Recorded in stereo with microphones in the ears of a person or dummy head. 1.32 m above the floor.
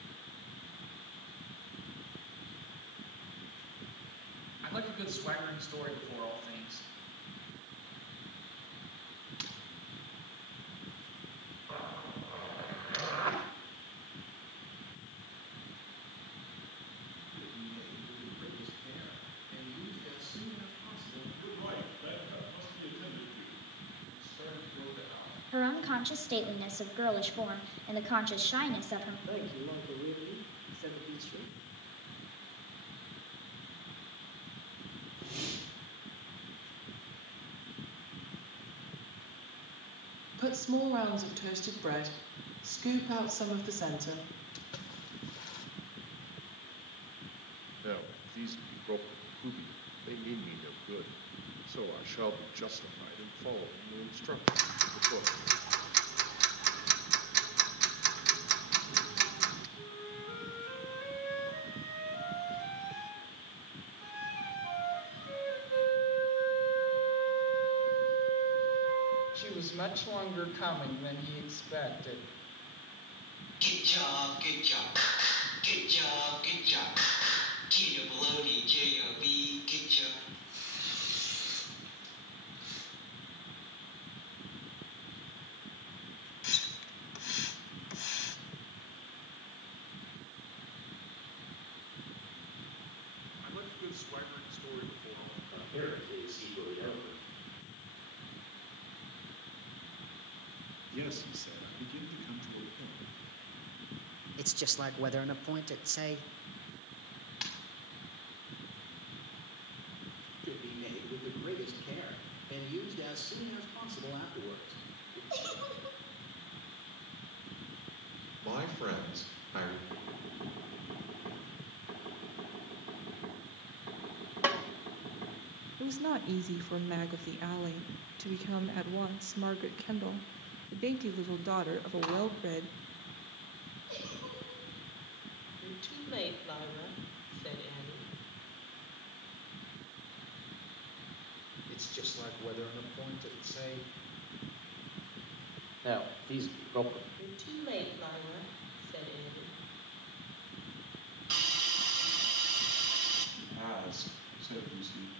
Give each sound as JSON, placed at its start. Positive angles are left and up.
{"t": 4.6, "sound": "a man speaking", "side_deg": -55, "distance_m": 7.0}
{"t": 9.4, "sound": "a ringtone", "side_deg": -45, "distance_m": 4.0}
{"t": 11.7, "sound": "a zipper", "side_deg": -30, "distance_m": 4.0}
{"t": 17.3, "sound": "a man speaking", "side_deg": -20, "distance_m": 7.5}
{"t": 21.4, "sound": "a man speaking", "side_deg": -75, "distance_m": 10.0}
{"t": 25.5, "sound": "a woman speaking", "side_deg": -35, "distance_m": 1.8}
{"t": 29.3, "sound": "a man speaking", "side_deg": -80, "distance_m": 3.0}
{"t": 35.2, "sound": "a whoosh", "side_deg": -45, "distance_m": 3.0}
{"t": 40.4, "sound": "a woman speaking", "side_deg": -65, "distance_m": 2.0}
{"t": 44.5, "sound": "a splash", "side_deg": 20, "distance_m": 1.1}
{"t": 47.8, "sound": "a man speaking", "side_deg": -55, "distance_m": 1.3}
{"t": 54.5, "sound": "ticking", "side_deg": -50, "distance_m": 0.5}
{"t": 59.8, "sound": "a flute", "side_deg": -60, "distance_m": 5.5}
{"t": 65.7, "sound": "a flute", "side_deg": -80, "distance_m": 6.5}
{"t": 69.3, "sound": "a woman speaking", "side_deg": 10, "distance_m": 3.5}
{"t": 73.6, "sound": "singing", "side_deg": 5, "distance_m": 8.0}
{"t": 80.2, "sound": "tearing paper", "side_deg": -15, "distance_m": 7.0}
{"t": 86.4, "sound": "a splash", "side_deg": 55, "distance_m": 0.7}
{"t": 93.4, "sound": "a man speaking", "side_deg": -60, "distance_m": 3.5}
{"t": 95.5, "sound": "a man speaking", "side_deg": -55, "distance_m": 4.0}
{"t": 100.9, "sound": "a man speaking", "side_deg": -65, "distance_m": 2.0}
{"t": 104.4, "sound": "a man speaking", "side_deg": -70, "distance_m": 0.7}
{"t": 107.4, "sound": "a ringtone", "side_deg": 0, "distance_m": 5.5}
{"t": 110.4, "sound": "a man speaking", "side_deg": -45, "distance_m": 3.5}
{"t": 115.3, "sound": "a giggle", "side_deg": -70, "distance_m": 1.9}
{"t": 118.4, "sound": "a man speaking", "side_deg": -45, "distance_m": 5.0}
{"t": 119.9, "sound": "knocking", "side_deg": -45, "distance_m": 6.0}
{"t": 124.4, "sound": "a snare drum", "side_deg": -10, "distance_m": 1.6}
{"t": 125.8, "sound": "a woman speaking", "side_deg": -50, "distance_m": 0.8}
{"t": 132.0, "sound": "a camera shutter", "side_deg": -55, "distance_m": 7.0}
{"t": 133.9, "sound": "a giggle", "side_deg": -80, "distance_m": 7.0}
{"t": 135.6, "sound": "a woman speaking", "side_deg": 10, "distance_m": 3.5}
{"t": 141.7, "sound": "a man speaking", "side_deg": 10, "distance_m": 2.5}
{"t": 145.8, "sound": "a man speaking", "side_deg": -25, "distance_m": 1.3}
{"t": 147.2, "sound": "a woman speaking", "side_deg": -55, "distance_m": 5.0}
{"t": 151.3, "sound": "a hiss", "side_deg": -55, "distance_m": 1.9}
{"t": 153.4, "sound": "a man speaking", "side_deg": -40, "distance_m": 9.0}